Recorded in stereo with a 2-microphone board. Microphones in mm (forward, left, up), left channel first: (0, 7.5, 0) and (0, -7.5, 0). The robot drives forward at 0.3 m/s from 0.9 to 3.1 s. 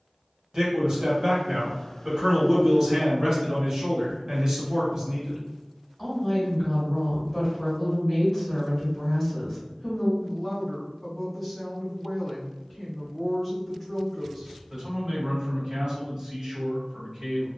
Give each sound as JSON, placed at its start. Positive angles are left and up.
{"t": 0.5, "sound": "a man speaking", "side_deg": -50, "distance_m": 1.3}
{"t": 6.0, "sound": "a woman speaking", "side_deg": 0, "distance_m": 1.4}
{"t": 10.2, "sound": "a woman speaking", "side_deg": 15, "distance_m": 1.4}
{"t": 14.7, "sound": "a man speaking", "side_deg": -45, "distance_m": 1.9}